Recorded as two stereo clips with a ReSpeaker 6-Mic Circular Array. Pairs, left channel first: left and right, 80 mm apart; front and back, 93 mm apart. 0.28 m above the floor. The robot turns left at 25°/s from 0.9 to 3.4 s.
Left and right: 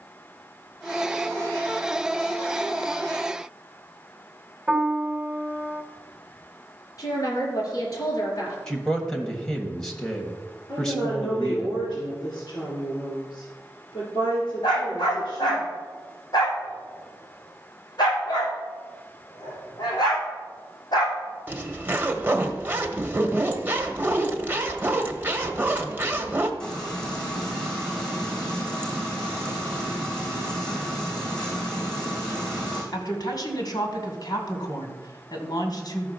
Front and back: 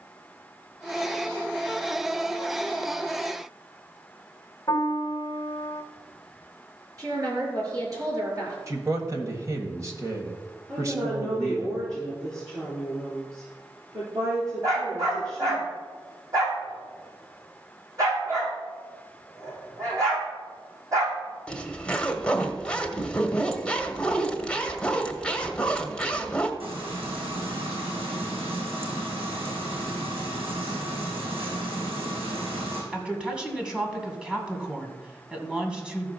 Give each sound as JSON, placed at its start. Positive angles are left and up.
{"t": 4.7, "sound": "a piano", "azimuth_deg": -15, "distance_m": 1.3}
{"t": 7.0, "sound": "a woman speaking", "azimuth_deg": 130, "distance_m": 4.5}
{"t": 8.7, "sound": "a man speaking", "azimuth_deg": 165, "distance_m": 1.6}
{"t": 10.7, "sound": "a woman speaking", "azimuth_deg": 125, "distance_m": 4.5}
{"t": 14.6, "sound": "a dog barking", "azimuth_deg": 125, "distance_m": 4.0}
{"t": 21.5, "sound": "a zipper", "azimuth_deg": -65, "distance_m": 1.0}
{"t": 26.6, "sound": "frying", "azimuth_deg": 170, "distance_m": 4.0}
{"t": 32.9, "sound": "a woman speaking", "azimuth_deg": 100, "distance_m": 2.0}